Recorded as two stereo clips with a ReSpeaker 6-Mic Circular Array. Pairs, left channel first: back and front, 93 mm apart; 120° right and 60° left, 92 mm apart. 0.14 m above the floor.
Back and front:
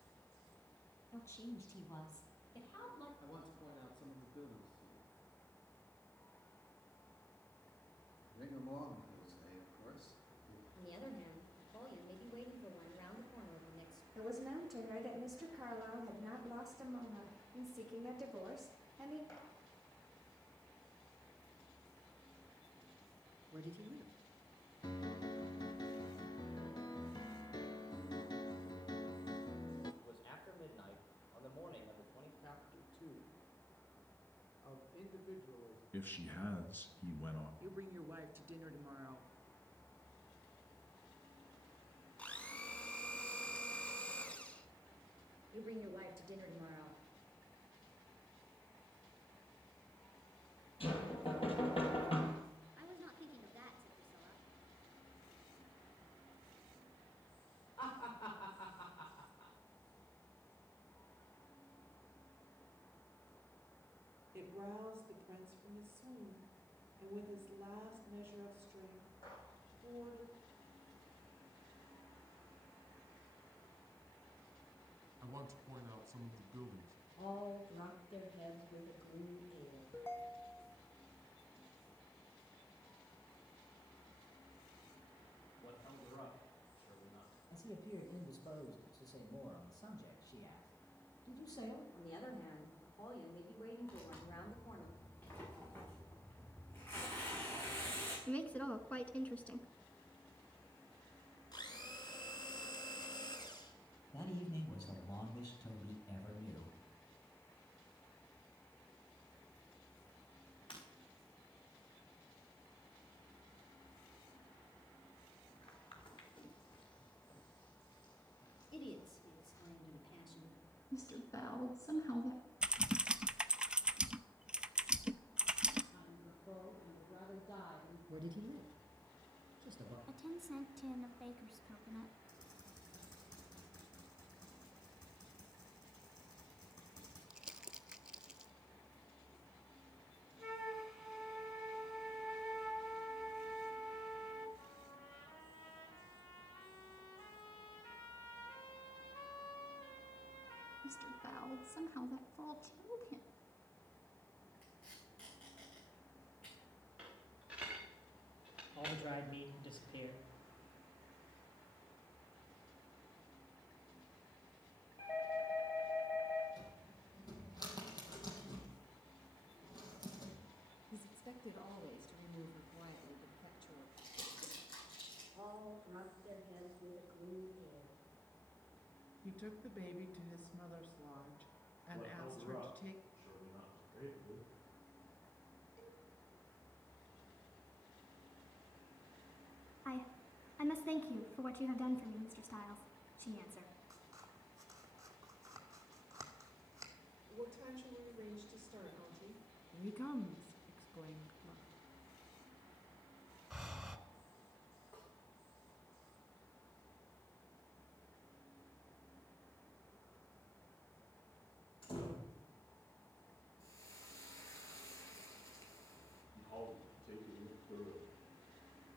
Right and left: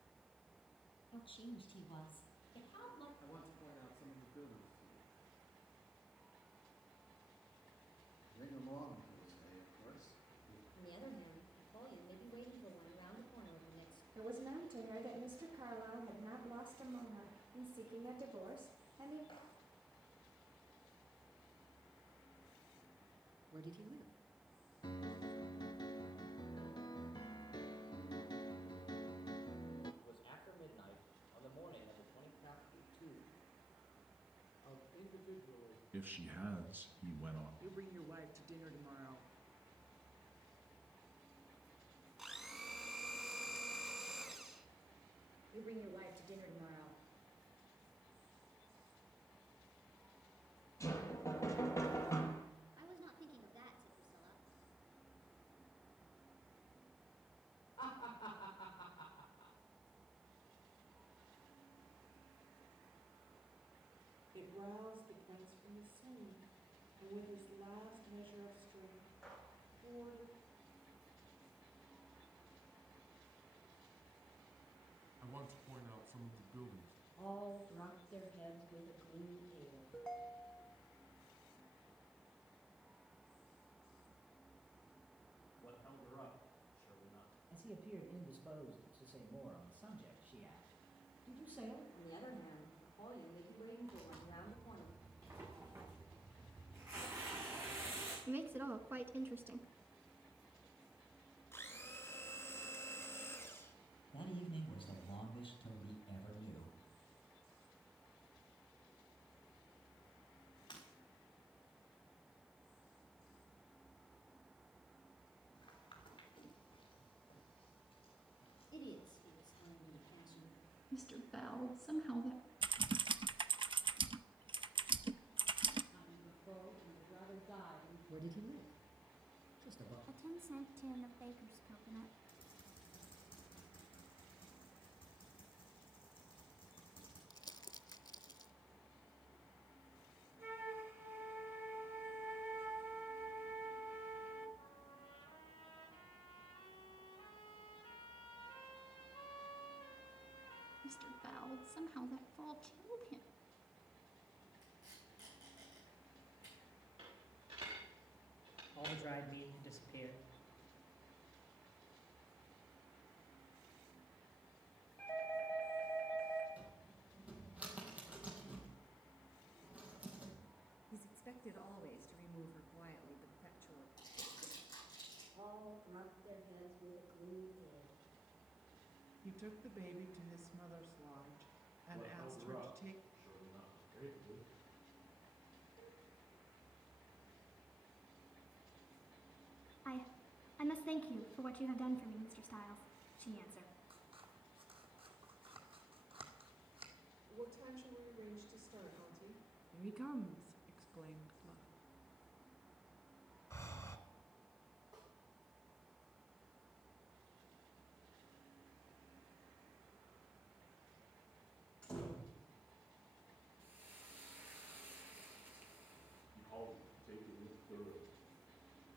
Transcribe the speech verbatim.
How changed he was. It had like... I want to point out some of his buildings to you. Ring along goes away, of course. On the other hand, Napoleon may be waiting for one around the corner of the next... It was known to her that Mister Carlyle had not lost a moment in seeking a divorce, and he... Where did he live? It was after midnight on the morning of the twenty-two of individuals. If she has, he went on. You bring your wife to dinner tomorrow. You bring your wife to dinner tomorrow. I was not thinking of that, said Priscilla. It roused the prince from his swoon, and with his last measure of strength, forward. I want to point out some of the buildings. All knocked their heads with a gloomy air. What held her up? Surely not. As he appeared indisposed to say more on the subject, she asked, "Did you sail?" On the other hand, Napoleon may be waiting for one around the corner. It makes it all quite interesting. That evening was the longest Toby ever knew. Idiots, he was telling in a passion. Mister Bell, somehow that... Where did he live? Just above. A ten cent tin of baker's coconut. Mister Bell, somehow that fall killed him. All the dried meat had disappeared. He's expected always to remove her quietly but effectually. All knocked their heads with a gloomy air. He took the baby to his mother's lodge and well, asked her up. to take... Surely not. Okay, good. I, I must thank you for what you have done for me, Mister Styles, she answered. What time shall we arrange to start, Auntie? Here he comes, exclaimed Clark. I'll take it through.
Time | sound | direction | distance
1.1 | a woman speaking | 125° right | 4 m
3.2 | a man speaking | 175° right | 2 m
8.3 | a man speaking | 170° right | 5 m
10.8 | a woman speaking | 140° right | 3 m
14.2 | a woman speaking | 90° left | 7 m
19.3 | a gunshot | 130° right | 2.5 m
23.5 | a man speaking | 55° left | 1.6 m
24.8 | a piano | 145° right | 0.6 m
30.0 | a man speaking | 145° right | 3.5 m
32.4 | a man speaking | 150° right | 3.5 m
35.9 | a man speaking | 120° left | 1.6 m
37.6 | a woman speaking | 40° left | 1.2 m
42.2 | a blender | 140° left | 1.1 m
45.5 | a woman speaking | 50° left | 2.5 m
50.8 | knocking | 175° right | 2.5 m
52.7 | a woman speaking | 60° left | 2.5 m
57.8 | laughter | 155° right | 10 m
64.3 | a woman speaking | 65° left | 3 m
69.2 | a gunshot | 150° left | 8 m
75.2 | a man speaking | 20° left | 1.8 m
77.2 | a woman speaking | 165° left | 3.5 m
79.9 | a ringtone | 170° left | 1.2 m
85.6 | a man speaking | 170° left | 5.5 m
87.5 | a man speaking | 135° left | 4 m
91.9 | a woman speaking | 155° right | 6.5 m
93.9 | tearing paper | 115° left | 6 m
98.3 | a woman speaking | 115° left | 1.3 m
101.5 | a blender | 175° right | 1.8 m
104.1 | a man speaking | 135° right | 4.5 m
110.7 | breaking glass | 155° right | 7 m
115.5 | footsteps | 155° right | 5 m
118.7 | a woman speaking | 155° right | 3.5 m
120.9 | a woman speaking | 155° left | 1.4 m
122.6 | typing on a keyboard | 80° left | 0.5 m
125.9 | a woman speaking | 145° left | 4 m
128.1 | a man speaking | 35° left | 3 m
130.1 | a woman speaking | 90° left | 1.3 m
132.3 | typing on a keyboard | 135° right | 6 m
137.3 | crumpling | 80° right | 0.6 m
140.4 | a flute | 80° left | 1.1 m
144.6 | a trumpet | 145° right | 8 m
150.8 | a woman speaking | 165° left | 1.2 m
154.6 | tape being pulled | 105° left | 8 m
157.0 | a dropped coin | 80° left | 6 m
158.8 | a man speaking | 170° right | 2.5 m
165.0 | a doorbell | 170° left | 6 m
166.6 | a cupboard door | 135° left | 3.5 m
170.9 | a woman speaking | 175° left | 2 m
174.0 | crumpling | 160° right | 8 m
175.3 | a woman speaking | 65° left | 6.5 m
179.2 | a woman speaking | 110° left | 2.5 m
181.9 | a man speaking | 120° left | 5 m
185.8 | a cowbell | 125° right | 3 m
189.8 | a woman speaking | 170° right | 1.4 m
193.9 | scissors | 55° left | 1.9 m
197.3 | a woman speaking | 55° left | 3.5 m
199.7 | a woman speaking | 140° left | 1.1 m
203.5 | breathing | 85° right | 1.1 m
204.9 | a snare drum | 105° left | 4.5 m
211.8 | a door slam | 165° left | 5.5 m
213.6 | frying | 130° left | 3 m
216.3 | a man speaking | 170° left | 7 m